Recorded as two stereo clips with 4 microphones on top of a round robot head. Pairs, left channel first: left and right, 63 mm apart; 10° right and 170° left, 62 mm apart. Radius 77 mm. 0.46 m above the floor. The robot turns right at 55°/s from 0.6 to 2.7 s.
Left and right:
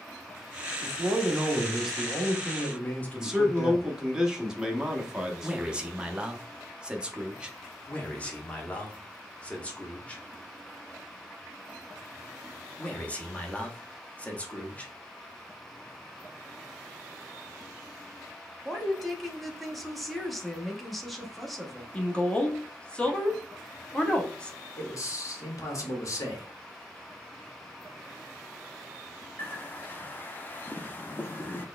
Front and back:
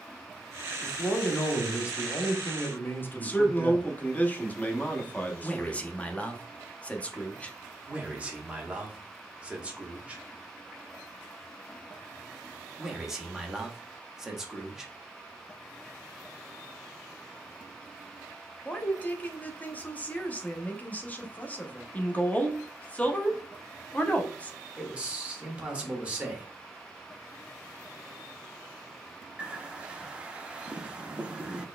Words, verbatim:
As long as Nolan is the only thing that remains to certain local conditions may modify the street. Where is he, my love? Said Scrooge. Where is he, my love? Said Scrooge. Where is he, my love? Said Scrooge. Why are you taking the thing so seriously and making such a fuss of it? In gold, silver, or notes? It was impossible to say.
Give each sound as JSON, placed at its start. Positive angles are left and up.
{"t": 0.8, "sound": "a man speaking", "azimuth_deg": -70, "distance_m": 0.9}
{"t": 3.1, "sound": "a man speaking", "azimuth_deg": -25, "distance_m": 0.9}
{"t": 5.4, "sound": "a man speaking", "azimuth_deg": -40, "distance_m": 0.7}
{"t": 7.9, "sound": "a man speaking", "azimuth_deg": 130, "distance_m": 1.2}
{"t": 12.8, "sound": "a man speaking", "azimuth_deg": 100, "distance_m": 0.9}
{"t": 18.6, "sound": "a woman speaking", "azimuth_deg": 0, "distance_m": 0.8}
{"t": 21.9, "sound": "a woman speaking", "azimuth_deg": 30, "distance_m": 0.9}
{"t": 24.8, "sound": "a man speaking", "azimuth_deg": 105, "distance_m": 1.5}
{"t": 29.4, "sound": "a bird", "azimuth_deg": 110, "distance_m": 0.7}